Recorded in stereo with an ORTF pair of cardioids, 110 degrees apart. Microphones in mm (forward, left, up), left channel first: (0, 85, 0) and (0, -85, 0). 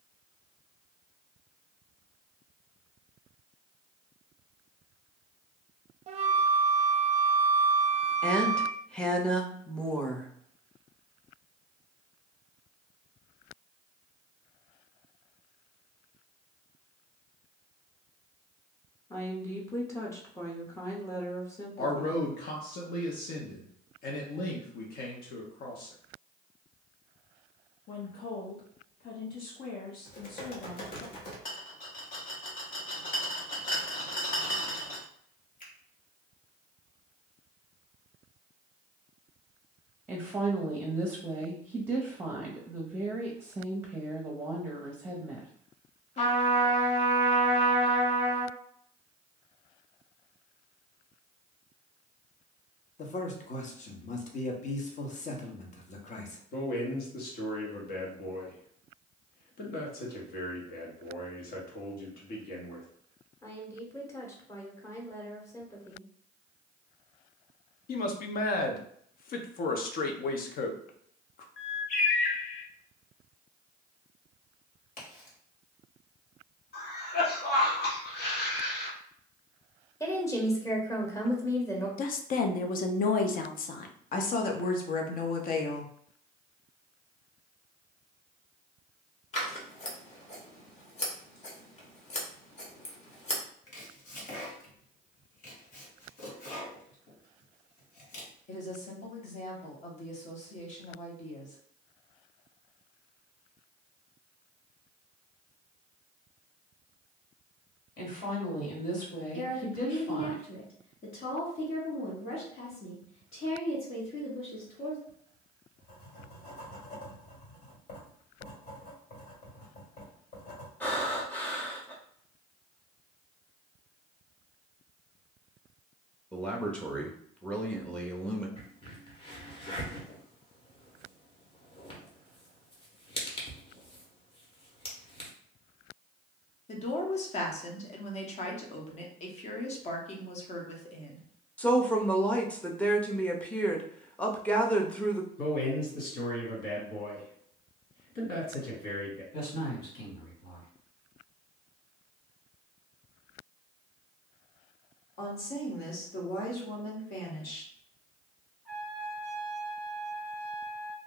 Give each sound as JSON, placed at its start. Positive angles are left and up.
{"t": 6.1, "sound": "a flute", "azimuth_deg": -40, "distance_m": 0.5}
{"t": 8.2, "sound": "a woman speaking", "azimuth_deg": 5, "distance_m": 0.7}
{"t": 19.1, "sound": "a woman speaking", "azimuth_deg": 20, "distance_m": 0.7}
{"t": 21.8, "sound": "a man speaking", "azimuth_deg": 60, "distance_m": 0.7}
{"t": 27.9, "sound": "a woman speaking", "azimuth_deg": 65, "distance_m": 0.8}
{"t": 30.1, "sound": "typing on a keyboard", "azimuth_deg": 60, "distance_m": 1.0}
{"t": 31.4, "sound": "a rattle", "azimuth_deg": 55, "distance_m": 1.1}
{"t": 35.6, "sound": "a finger snap", "azimuth_deg": 60, "distance_m": 1.6}
{"t": 40.1, "sound": "a woman speaking", "azimuth_deg": -10, "distance_m": 0.7}
{"t": 46.2, "sound": "a trumpet", "azimuth_deg": 40, "distance_m": 0.9}
{"t": 53.0, "sound": "a man speaking", "azimuth_deg": 45, "distance_m": 0.9}
{"t": 56.5, "sound": "a man speaking", "azimuth_deg": 65, "distance_m": 1.2}
{"t": 63.4, "sound": "a woman speaking", "azimuth_deg": 15, "distance_m": 1.0}
{"t": 67.9, "sound": "a man speaking", "azimuth_deg": 60, "distance_m": 0.7}
{"t": 71.6, "sound": "a bird", "azimuth_deg": 55, "distance_m": 0.7}
{"t": 75.0, "sound": "a crack", "azimuth_deg": 60, "distance_m": 1.5}
{"t": 76.7, "sound": "a cough", "azimuth_deg": 65, "distance_m": 1.2}
{"t": 80.0, "sound": "a woman speaking", "azimuth_deg": 20, "distance_m": 1.1}
{"t": 82.0, "sound": "a woman speaking", "azimuth_deg": 60, "distance_m": 0.6}
{"t": 84.1, "sound": "a woman speaking", "azimuth_deg": 55, "distance_m": 0.8}
{"t": 89.3, "sound": "scissors", "azimuth_deg": 45, "distance_m": 1.2}
{"t": 93.7, "sound": "chopping", "azimuth_deg": 55, "distance_m": 1.5}
{"t": 98.5, "sound": "a woman speaking", "azimuth_deg": 45, "distance_m": 1.3}
{"t": 108.0, "sound": "a woman speaking", "azimuth_deg": 65, "distance_m": 1.6}
{"t": 109.3, "sound": "a woman speaking", "azimuth_deg": 60, "distance_m": 1.2}
{"t": 115.1, "sound": "writing", "azimuth_deg": 70, "distance_m": 1.7}
{"t": 120.8, "sound": "breathing", "azimuth_deg": 10, "distance_m": 0.8}
{"t": 126.3, "sound": "a man speaking", "azimuth_deg": 5, "distance_m": 0.7}
{"t": 128.6, "sound": "a crack", "azimuth_deg": 35, "distance_m": 1.1}
{"t": 136.7, "sound": "a woman speaking", "azimuth_deg": 40, "distance_m": 0.9}
{"t": 141.6, "sound": "a woman speaking", "azimuth_deg": 10, "distance_m": 0.7}
{"t": 145.4, "sound": "a man speaking", "azimuth_deg": 70, "distance_m": 1.9}
{"t": 149.3, "sound": "a man speaking", "azimuth_deg": 70, "distance_m": 1.9}
{"t": 155.2, "sound": "a woman speaking", "azimuth_deg": 65, "distance_m": 1.4}
{"t": 158.7, "sound": "a trumpet", "azimuth_deg": 5, "distance_m": 0.9}